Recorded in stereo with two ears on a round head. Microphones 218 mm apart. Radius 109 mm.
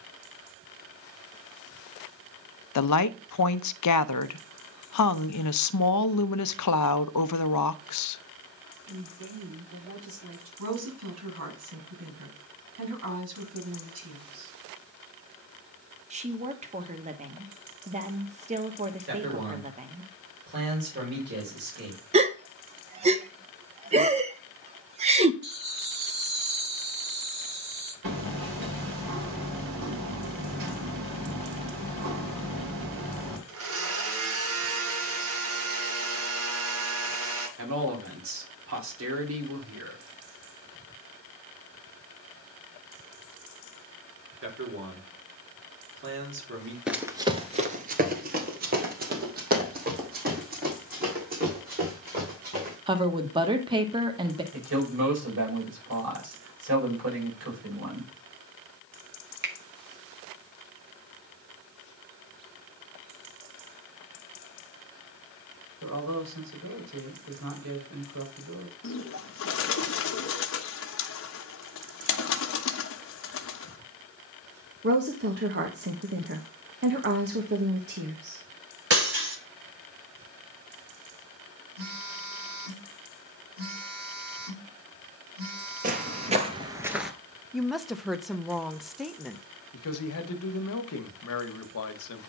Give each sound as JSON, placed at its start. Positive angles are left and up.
{"t": 2.8, "sound": "a woman speaking", "side_deg": 75, "distance_m": 0.6}
{"t": 8.9, "sound": "a woman speaking", "side_deg": -55, "distance_m": 7.0}
{"t": 10.6, "sound": "a woman speaking", "side_deg": -55, "distance_m": 7.5}
{"t": 16.1, "sound": "a woman speaking", "side_deg": -30, "distance_m": 1.1}
{"t": 19.1, "sound": "a man speaking", "side_deg": -45, "distance_m": 4.0}
{"t": 22.1, "sound": "a gasp", "side_deg": -25, "distance_m": 0.6}
{"t": 25.4, "sound": "laughter", "side_deg": -45, "distance_m": 7.0}
{"t": 28.0, "sound": "hammering", "side_deg": -55, "distance_m": 3.0}
{"t": 33.5, "sound": "a blender", "side_deg": -65, "distance_m": 2.0}
{"t": 37.6, "sound": "a man speaking", "side_deg": -60, "distance_m": 2.5}
{"t": 44.4, "sound": "a man speaking", "side_deg": -50, "distance_m": 3.0}
{"t": 46.9, "sound": "running footsteps", "side_deg": -5, "distance_m": 1.1}
{"t": 52.9, "sound": "a woman speaking", "side_deg": -20, "distance_m": 1.0}
{"t": 54.5, "sound": "a man speaking", "side_deg": -55, "distance_m": 6.0}
{"t": 59.4, "sound": "a finger snap", "side_deg": -45, "distance_m": 1.3}
{"t": 65.8, "sound": "a man speaking", "side_deg": -70, "distance_m": 3.5}
{"t": 68.8, "sound": "a bird", "side_deg": 55, "distance_m": 1.2}
{"t": 74.8, "sound": "a woman speaking", "side_deg": -45, "distance_m": 1.1}
{"t": 78.9, "sound": "breaking glass", "side_deg": -50, "distance_m": 7.0}
{"t": 81.8, "sound": "a phone buzzing", "side_deg": -40, "distance_m": 4.5}
{"t": 85.8, "sound": "footsteps", "side_deg": -35, "distance_m": 1.4}
{"t": 87.5, "sound": "a woman speaking", "side_deg": 0, "distance_m": 0.7}
{"t": 89.7, "sound": "a man speaking", "side_deg": 65, "distance_m": 1.3}